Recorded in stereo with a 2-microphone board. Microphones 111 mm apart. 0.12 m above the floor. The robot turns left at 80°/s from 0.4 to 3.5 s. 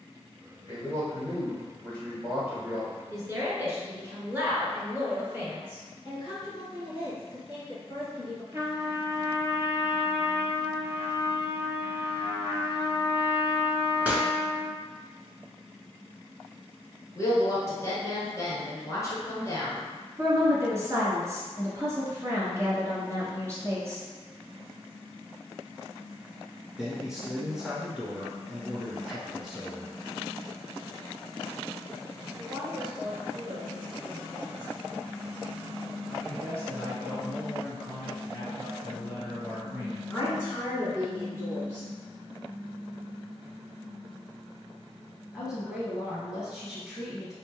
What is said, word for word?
A little canoe, which we bought to build. Is their ambition to become loud and loyal fans. And a comfortable thing it is to think that Perth can be... We'll go up to Dead Man's Bend and watch it come down. For a moment there was silence, and a puzzled frown gathered on the mountaineer's face. Then he slid inside the door and ordered a cocktail soda. The water was going up the way. I confess that I felt no more inclined to back up the letter of our agreement. I'm tired of being indoors. I was in great alarm lest she should treat me to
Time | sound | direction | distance
0.7 | a man speaking | 125° left | 1.9 m
3.1 | a woman speaking | 105° right | 1.3 m
6.0 | a woman speaking | 35° left (ahead or behind) | 1.5 m
8.5 | a trumpet | 25° right (ahead or behind) | 0.6 m
14.1 | a door slam | 15° right (ahead or behind) | 1.1 m
17.1 | a woman speaking | 30° left (ahead or behind) | 1.1 m
20.2 | a woman speaking | 25° right (ahead or behind) | 1.2 m
26.8 | a man speaking | 5° right (ahead or behind) | 1.4 m
32.4 | a woman speaking | 50° left (ahead or behind) | 1.8 m
36.1 | a man speaking | 25° right (ahead or behind) | 1.8 m
40.1 | a woman speaking | 25° left (ahead or behind) | 1.1 m
45.3 | a woman speaking | 5° right (ahead or behind) | 1.5 m